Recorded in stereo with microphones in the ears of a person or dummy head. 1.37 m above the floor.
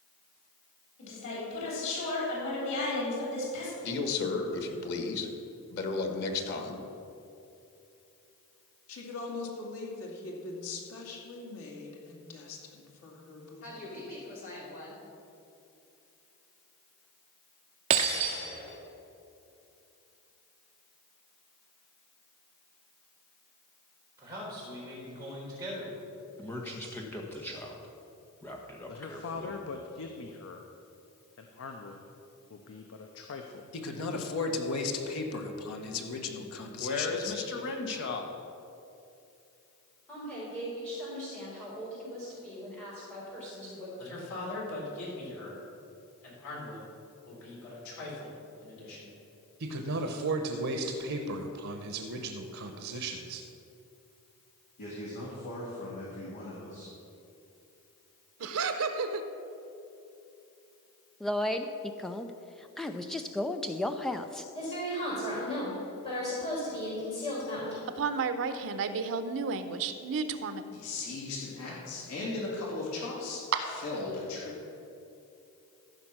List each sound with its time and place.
1.0 s a woman speaking: 65° left (ahead or behind), 4 m
3.8 s a man speaking: 60° left (ahead or behind), 1.7 m
8.9 s a woman speaking: 85° left, 2.5 m
13.6 s a woman speaking: 50° left (ahead or behind), 3 m
17.9 s breaking glass: 30° right (ahead or behind), 1.0 m
24.2 s a man speaking: 15° right (ahead or behind), 4 m
26.4 s a man speaking: 10° left (ahead or behind), 1.5 m
28.9 s a man speaking: 70° left (ahead or behind), 0.8 m
33.7 s a man speaking: 80° left, 1.5 m
36.8 s a man speaking: 65° left (ahead or behind), 1.4 m
40.1 s a woman speaking: 10° left (ahead or behind), 4.5 m
44.0 s a man speaking: 80° left, 4 m
49.6 s a man speaking: 80° right, 0.9 m
54.8 s a man speaking: 55° left (ahead or behind), 2 m
58.4 s laughter: 80° right, 0.8 m
61.2 s a woman speaking: 5° left (ahead or behind), 0.6 m
64.5 s a woman speaking: 35° left (ahead or behind), 4.5 m
67.9 s a woman speaking: 70° right (ahead or behind), 0.7 m
70.7 s a man speaking: 80° left, 2.5 m
73.5 s a clap: 70° right (ahead or behind), 1.1 m